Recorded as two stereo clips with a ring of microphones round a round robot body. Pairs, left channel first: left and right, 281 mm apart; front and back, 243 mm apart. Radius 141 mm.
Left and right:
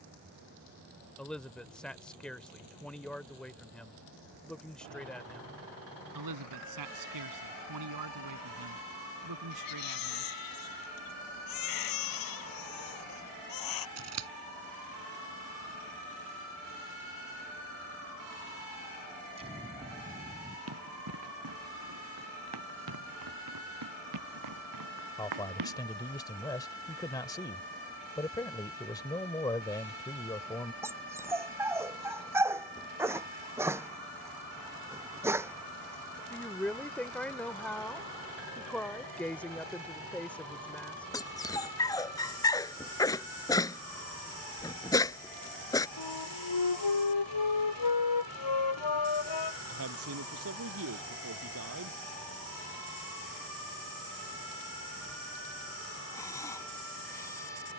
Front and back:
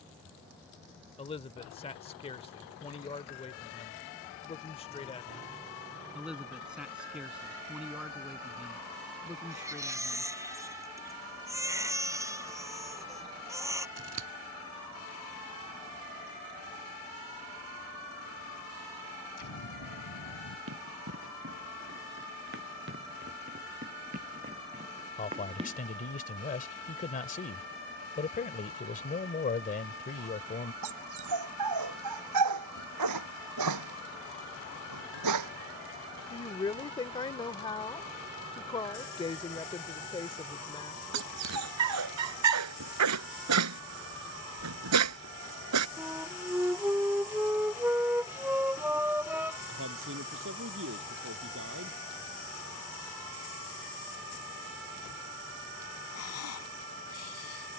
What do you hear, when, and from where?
1.2 s a man speaking: 10° left
6.2 s a man speaking: 95° right
9.5 s a baby crying: 100° left
14.0 s scissors: 130° right
19.4 s an explosion: 20° right
20.7 s running footsteps: 130° right; by 25.8 s 105° right
25.2 s a man speaking: 25° left
30.8 s a dog barking: 170° right
36.3 s a woman speaking: 15° left
41.1 s a dog barking: 170° left
46.0 s a flute: 100° left
49.7 s a man speaking: 130° right
56.1 s breathing: 10° left